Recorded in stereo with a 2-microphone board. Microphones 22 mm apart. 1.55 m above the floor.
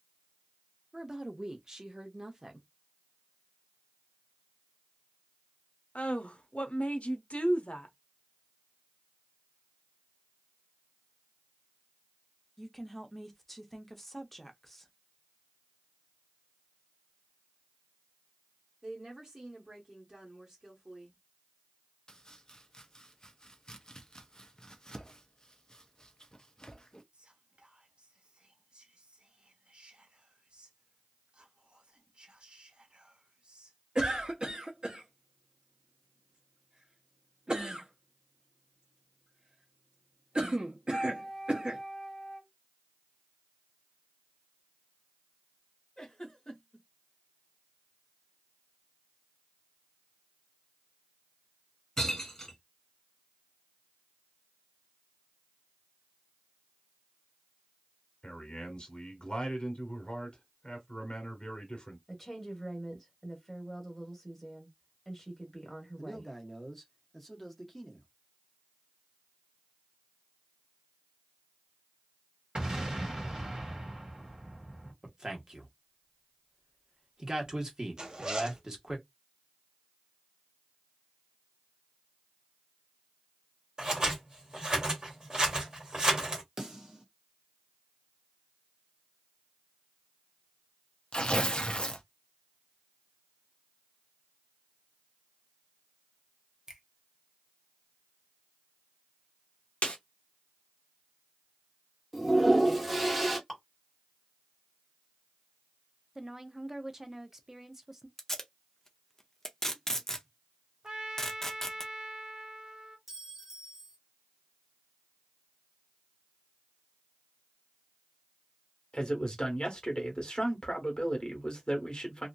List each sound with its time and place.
0.9 s a woman speaking: 25° right (ahead or behind), 0.7 m
6.0 s a woman speaking: 70° left (ahead or behind), 0.7 m
12.6 s a woman speaking: 10° left (ahead or behind), 0.7 m
18.8 s a woman speaking: 35° right (ahead or behind), 1.1 m
22.1 s chopping: 35° left (ahead or behind), 0.5 m
27.1 s whispering: 45° right (ahead or behind), 0.8 m
34.0 s a cough: 40° right (ahead or behind), 0.9 m
40.9 s a flute: 10° left (ahead or behind), 0.9 m
46.0 s a giggle: 35° left (ahead or behind), 1.1 m
52.0 s breaking glass: 20° left (ahead or behind), 1.9 m
58.2 s a man speaking: 50° left (ahead or behind), 1.3 m
62.1 s a woman speaking: centre (ahead or behind), 1.2 m
66.0 s a man speaking: 5° left (ahead or behind), 1.0 m
72.5 s an explosion: 40° right (ahead or behind), 1.7 m
75.0 s a man speaking: 30° right (ahead or behind), 1.1 m
78.0 s a zipper: 30° right (ahead or behind), 0.7 m
83.8 s scissors: 30° right (ahead or behind), 1.7 m
86.6 s a snare drum: 25° right (ahead or behind), 1.2 m
91.1 s tearing paper: 50° left (ahead or behind), 0.6 m
96.7 s a finger snap: 25° right (ahead or behind), 0.7 m
99.8 s a snare drum: 80° left, 0.8 m
102.1 s a toilet flushing: 5° right (ahead or behind), 0.7 m
103.5 s dripping: 5° left (ahead or behind), 1.2 m
106.2 s a woman speaking: 20° right (ahead or behind), 0.6 m
108.2 s tape being pulled: 20° left (ahead or behind), 0.5 m
110.8 s a trumpet: 40° right (ahead or behind), 0.7 m
113.1 s a clink: 10° right (ahead or behind), 1.5 m
118.9 s a man speaking: 40° left (ahead or behind), 1.1 m